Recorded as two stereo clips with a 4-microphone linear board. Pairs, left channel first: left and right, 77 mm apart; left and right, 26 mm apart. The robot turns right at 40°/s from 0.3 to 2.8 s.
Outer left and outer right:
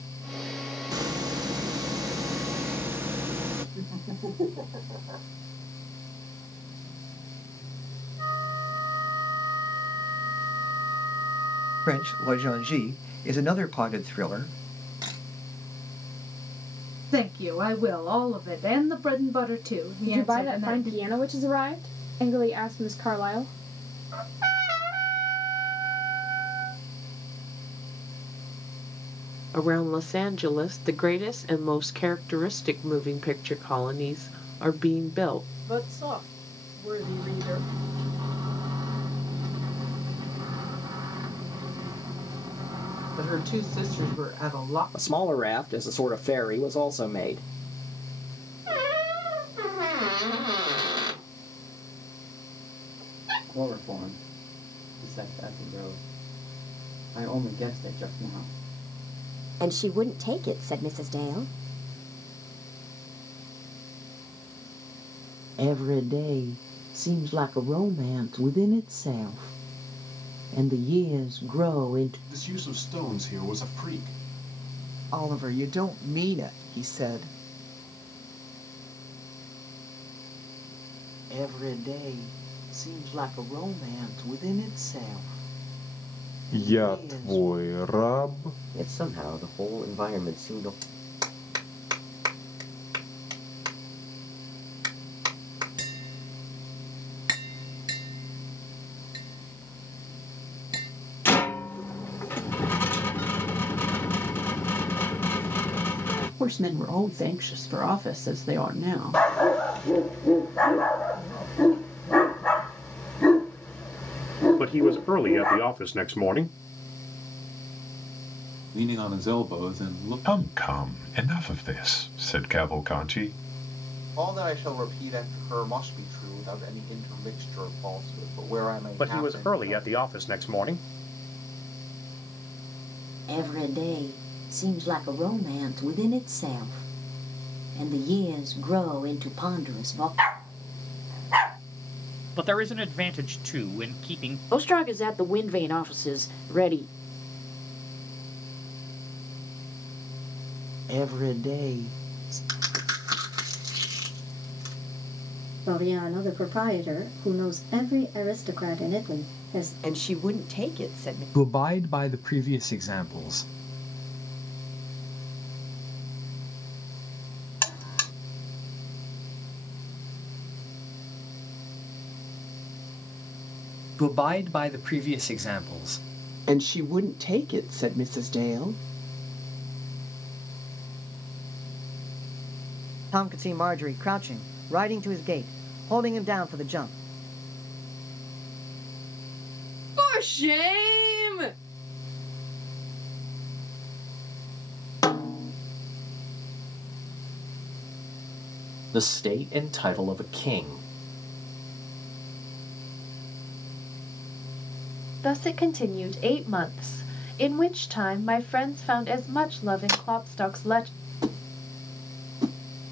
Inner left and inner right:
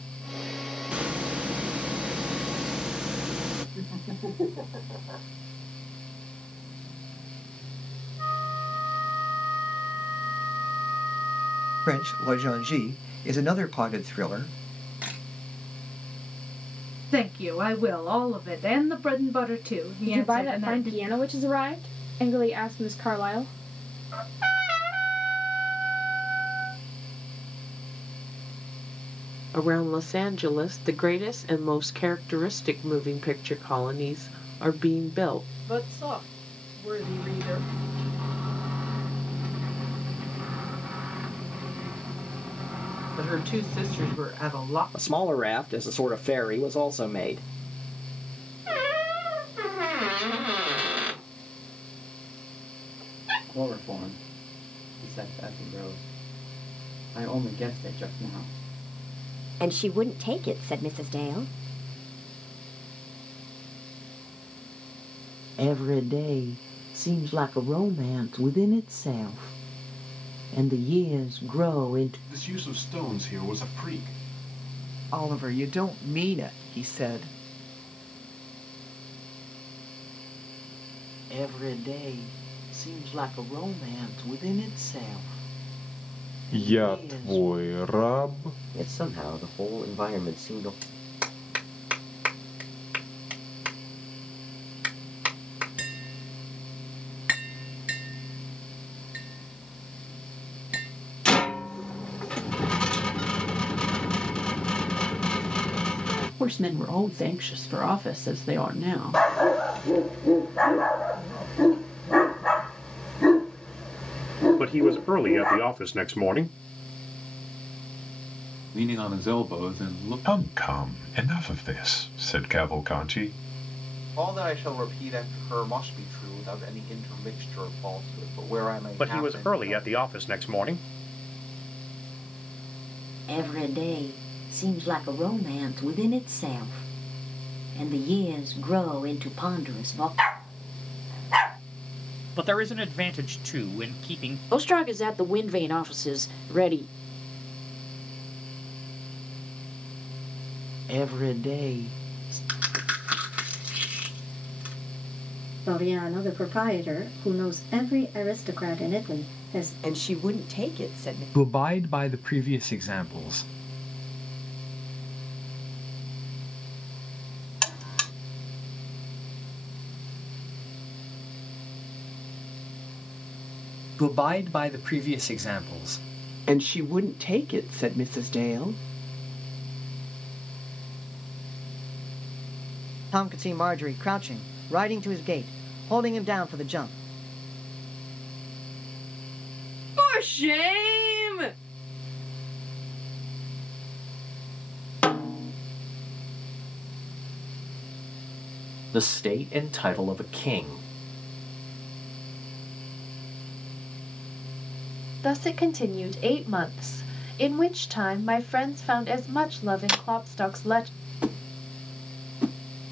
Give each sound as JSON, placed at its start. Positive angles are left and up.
{"t": 0.9, "sound": "a hiss", "azimuth_deg": -110, "distance_m": 0.6}
{"t": 3.8, "sound": "laughter", "side_deg": -60, "distance_m": 2.5}
{"t": 8.2, "sound": "a flute", "side_deg": -65, "distance_m": 1.9}
{"t": 11.9, "sound": "a man speaking", "side_deg": 15, "distance_m": 0.9}
{"t": 15.0, "sound": "a camera shutter", "side_deg": -65, "distance_m": 1.8}
{"t": 17.1, "sound": "a woman speaking", "side_deg": -55, "distance_m": 2.5}
{"t": 20.1, "sound": "a woman speaking", "side_deg": -60, "distance_m": 1.1}
{"t": 24.1, "sound": "a trumpet", "side_deg": -50, "distance_m": 1.2}
{"t": 29.5, "sound": "a woman speaking", "side_deg": 5, "distance_m": 0.7}
{"t": 35.7, "sound": "a woman speaking", "side_deg": -55, "distance_m": 1.9}
{"t": 37.0, "sound": "a microwave", "side_deg": -60, "distance_m": 0.7}
{"t": 43.2, "sound": "a woman speaking", "side_deg": -70, "distance_m": 3.0}
{"t": 44.9, "sound": "a man speaking", "side_deg": 50, "distance_m": 0.5}
{"t": 48.7, "sound": "a squeak", "side_deg": -70, "distance_m": 1.8}
{"t": 53.5, "sound": "a man speaking", "side_deg": -85, "distance_m": 2.0}
{"t": 59.6, "sound": "a woman speaking", "side_deg": -50, "distance_m": 0.6}
{"t": 65.6, "sound": "a woman speaking", "side_deg": -70, "distance_m": 0.8}
{"t": 72.3, "sound": "a man speaking", "side_deg": -70, "distance_m": 2.5}
{"t": 75.1, "sound": "a woman speaking", "side_deg": -60, "distance_m": 0.6}
{"t": 81.3, "sound": "a woman speaking", "side_deg": -55, "distance_m": 1.8}
{"t": 86.5, "sound": "a man speaking", "side_deg": 45, "distance_m": 0.5}
{"t": 88.7, "sound": "a man speaking", "side_deg": -35, "distance_m": 1.0}
{"t": 90.8, "sound": "a clap", "side_deg": -70, "distance_m": 2.5}
{"t": 95.8, "sound": "tapping", "side_deg": -70, "distance_m": 3.0}
{"t": 101.2, "sound": "a rattle", "side_deg": 30, "distance_m": 0.5}
{"t": 106.4, "sound": "a woman speaking", "side_deg": -40, "distance_m": 0.9}
{"t": 109.1, "sound": "a dog barking", "side_deg": 10, "distance_m": 0.9}
{"t": 114.6, "sound": "a man speaking", "side_deg": 20, "distance_m": 0.6}
{"t": 118.7, "sound": "a man speaking", "side_deg": -75, "distance_m": 1.6}
{"t": 120.2, "sound": "a man speaking", "side_deg": 5, "distance_m": 1.3}
{"t": 124.2, "sound": "a man speaking", "side_deg": -80, "distance_m": 2.5}
{"t": 129.0, "sound": "a man speaking", "side_deg": 55, "distance_m": 0.7}
{"t": 133.3, "sound": "a woman speaking", "side_deg": -60, "distance_m": 1.5}
{"t": 140.2, "sound": "a dog barking", "side_deg": -30, "distance_m": 1.3}
{"t": 142.4, "sound": "a man speaking", "side_deg": -5, "distance_m": 0.6}
{"t": 144.5, "sound": "a man speaking", "side_deg": 25, "distance_m": 0.8}
{"t": 150.9, "sound": "a woman speaking", "side_deg": -50, "distance_m": 0.9}
{"t": 152.5, "sound": "a crack", "side_deg": -60, "distance_m": 1.9}
{"t": 155.7, "sound": "a woman speaking", "side_deg": -80, "distance_m": 2.5}
{"t": 159.8, "sound": "a woman speaking", "side_deg": 5, "distance_m": 1.0}
{"t": 161.3, "sound": "a man speaking", "side_deg": 55, "distance_m": 0.7}
{"t": 167.6, "sound": "a buzzer", "side_deg": 25, "distance_m": 1.0}
{"t": 174.0, "sound": "a man speaking", "side_deg": -5, "distance_m": 0.9}
{"t": 176.5, "sound": "a woman speaking", "side_deg": -65, "distance_m": 1.0}
{"t": 183.1, "sound": "a man speaking", "side_deg": -30, "distance_m": 0.5}
{"t": 190.0, "sound": "a shout", "side_deg": -65, "distance_m": 1.7}
{"t": 195.0, "sound": "a snare drum", "side_deg": 50, "distance_m": 0.5}
{"t": 198.9, "sound": "a man speaking", "side_deg": -60, "distance_m": 1.2}
{"t": 205.2, "sound": "a woman speaking", "side_deg": 15, "distance_m": 1.0}
{"t": 209.9, "sound": "tape being pulled", "side_deg": -35, "distance_m": 0.6}
{"t": 211.2, "sound": "a whoosh", "side_deg": -55, "distance_m": 0.8}